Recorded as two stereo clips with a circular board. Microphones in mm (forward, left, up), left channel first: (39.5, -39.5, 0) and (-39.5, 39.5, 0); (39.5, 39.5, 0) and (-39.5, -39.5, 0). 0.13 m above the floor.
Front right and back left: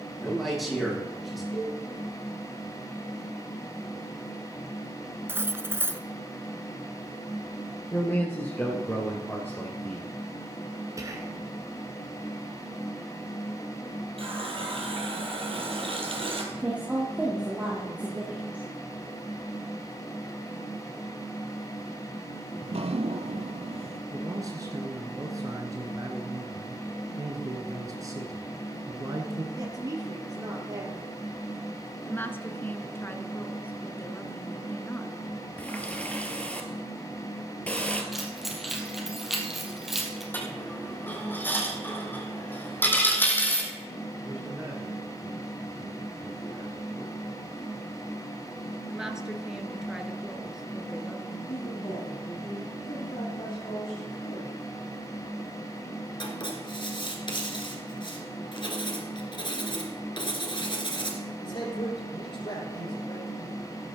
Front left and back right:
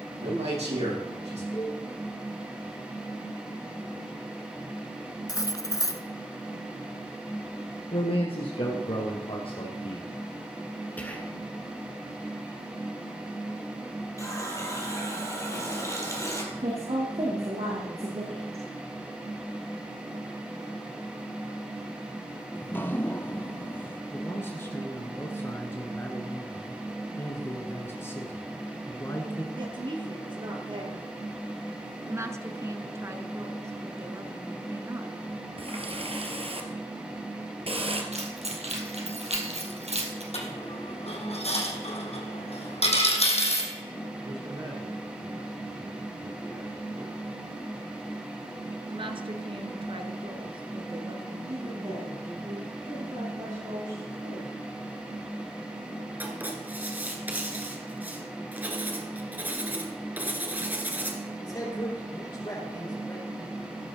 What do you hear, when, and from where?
0.2 s a man speaking: 135° right, 6.5 m
1.5 s a cowbell: 110° left, 4 m
5.3 s cutlery clinking: 80° left, 0.9 m
7.9 s a man speaking: 20° left, 2 m
11.0 s whispering: 110° left, 1.2 m
14.2 s a running tap: 105° left, 2.5 m
16.5 s a woman speaking: 150° right, 3.5 m
22.6 s dripping: 115° left, 0.7 m
24.1 s a man speaking: 100° left, 1.4 m
29.6 s a woman speaking: 170° right, 3.5 m
32.1 s a woman speaking: 100° right, 1.2 m
35.6 s a running tap: 120° right, 1.7 m
38.1 s keys jangling: 135° right, 3 m
40.3 s a dropped coin: 25° left, 2.5 m
44.2 s a man speaking: 165° right, 3 m
48.9 s a woman speaking: 140° right, 1.5 m
51.5 s a woman speaking: 90° right, 7 m
56.2 s writing: 65° right, 2.5 m
61.4 s a man speaking: 10° right, 6 m